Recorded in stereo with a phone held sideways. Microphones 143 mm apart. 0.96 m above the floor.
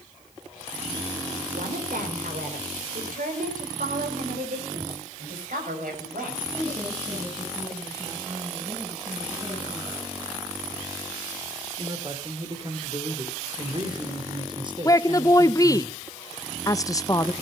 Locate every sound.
1.6 s a woman speaking: 75° right (ahead or behind), 4 m; by 6.5 s 85° right, 6.5 m
6.5 s a woman speaking: 40° right (ahead or behind), 8.5 m
11.8 s a man speaking: 35° right (ahead or behind), 3 m
14.8 s a woman speaking: 25° left (ahead or behind), 0.7 m